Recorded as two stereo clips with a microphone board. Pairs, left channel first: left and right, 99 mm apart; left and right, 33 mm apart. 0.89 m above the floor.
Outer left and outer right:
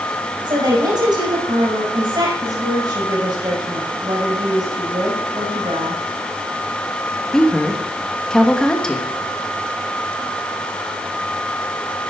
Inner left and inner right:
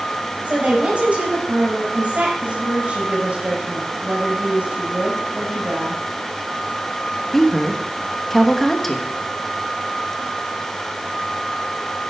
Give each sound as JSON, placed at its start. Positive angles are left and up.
{"t": 0.5, "sound": "a woman speaking", "side_deg": -45, "distance_m": 5.0}
{"t": 2.4, "sound": "a woman speaking", "side_deg": -45, "distance_m": 5.5}
{"t": 7.3, "sound": "a woman speaking", "side_deg": 5, "distance_m": 1.2}